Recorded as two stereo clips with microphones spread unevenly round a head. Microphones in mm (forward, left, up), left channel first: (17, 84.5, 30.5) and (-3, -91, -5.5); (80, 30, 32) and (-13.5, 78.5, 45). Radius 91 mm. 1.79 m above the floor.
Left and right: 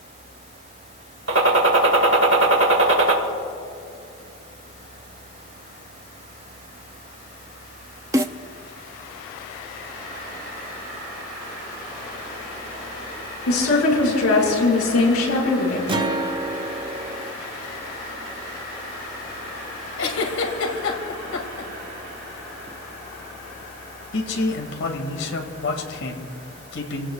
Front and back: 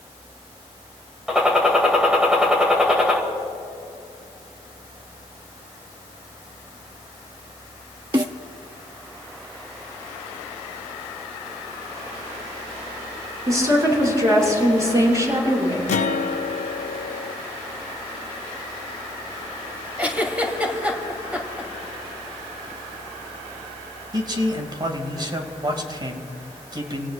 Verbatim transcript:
The servant was dressed in the same shabby way. Ichi and Polynesia watched him, keeping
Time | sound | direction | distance
1.3 | a gunshot | 120° right | 2 m
8.1 | a snare drum | 175° right | 0.5 m
13.5 | a woman speaking | 95° left | 6 m
15.9 | a guitar | 30° right | 0.7 m
20.0 | a giggle | 75° left | 2.5 m
24.1 | a man speaking | 105° left | 2.5 m